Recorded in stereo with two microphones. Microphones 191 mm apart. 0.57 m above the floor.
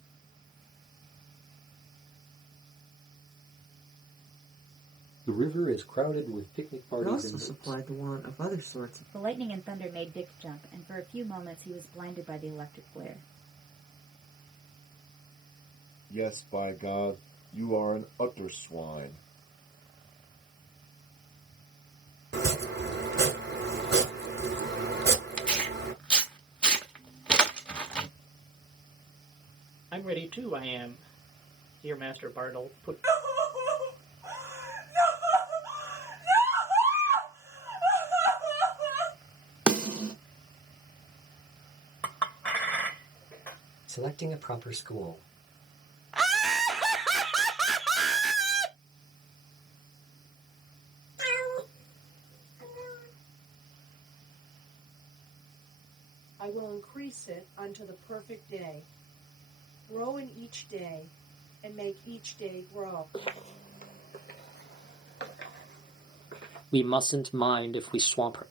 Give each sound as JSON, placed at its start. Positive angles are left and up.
{"t": 5.3, "sound": "a man speaking", "side_deg": 25, "distance_m": 1.4}
{"t": 7.0, "sound": "a woman speaking", "side_deg": 15, "distance_m": 2.0}
{"t": 9.1, "sound": "a woman speaking", "side_deg": -10, "distance_m": 1.0}
{"t": 16.1, "sound": "a man speaking", "side_deg": 40, "distance_m": 0.9}
{"t": 22.3, "sound": "chopping", "side_deg": -65, "distance_m": 1.2}
{"t": 25.4, "sound": "tearing paper", "side_deg": 5, "distance_m": 0.9}
{"t": 29.9, "sound": "a man speaking", "side_deg": -5, "distance_m": 1.5}
{"t": 33.0, "sound": "a scream", "side_deg": -15, "distance_m": 1.2}
{"t": 39.7, "sound": "a snare drum", "side_deg": -5, "distance_m": 1.1}
{"t": 42.0, "sound": "a clink", "side_deg": 10, "distance_m": 1.5}
{"t": 43.9, "sound": "a man speaking", "side_deg": 45, "distance_m": 3.5}
{"t": 46.1, "sound": "laughter", "side_deg": 0, "distance_m": 0.7}
{"t": 51.2, "sound": "a cat meowing", "side_deg": 65, "distance_m": 1.7}
{"t": 56.4, "sound": "a woman speaking", "side_deg": 50, "distance_m": 2.5}
{"t": 63.1, "sound": "footsteps", "side_deg": 25, "distance_m": 0.7}
{"t": 66.7, "sound": "a man speaking", "side_deg": 25, "distance_m": 0.6}